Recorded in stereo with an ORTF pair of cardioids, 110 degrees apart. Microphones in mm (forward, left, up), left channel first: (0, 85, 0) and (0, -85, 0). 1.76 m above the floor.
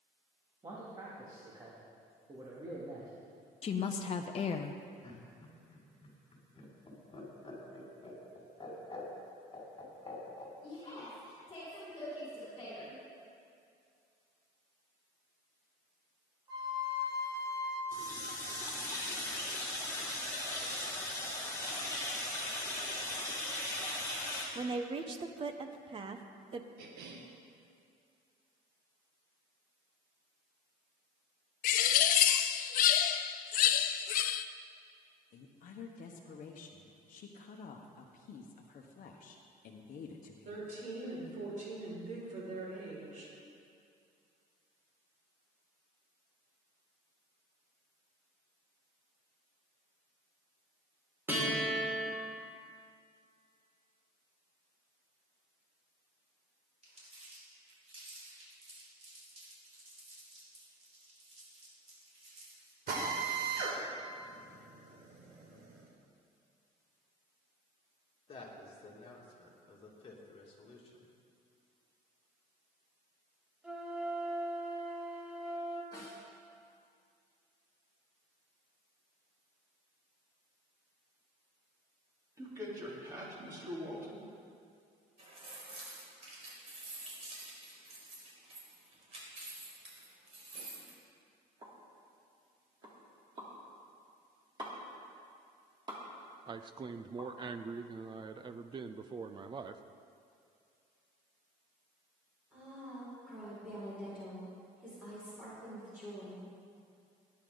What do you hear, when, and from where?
0.6 s a man speaking: 25° right, 2.5 m
3.6 s a woman speaking: 40° left, 0.8 m
5.0 s laughter: 30° left, 5 m
10.6 s a woman speaking: 30° left, 5.5 m
16.5 s a flute: 25° right, 4 m
17.9 s a running tap: 20° left, 3.5 m
24.6 s a woman speaking: 35° right, 1.1 m
26.8 s a cough: 70° right, 1.8 m
31.6 s a bird: 60° left, 0.6 m
35.3 s a woman speaking: 55° left, 1.2 m
40.5 s a woman speaking: 55° right, 5.5 m
51.3 s a guitar: 15° right, 5.5 m
56.8 s crumpling: 40° right, 5.5 m
62.9 s a drill: 65° right, 4 m
68.3 s a man speaking: 35° left, 2.5 m
73.6 s a flute: 5° right, 1.4 m
75.9 s a snare drum: 20° left, 3.5 m
82.4 s a man speaking: 20° right, 4 m
85.2 s keys jangling: 40° right, 5 m
91.6 s a pop: 30° right, 3.5 m
96.5 s a man speaking: 30° right, 0.6 m
102.5 s a woman speaking: 5° right, 6 m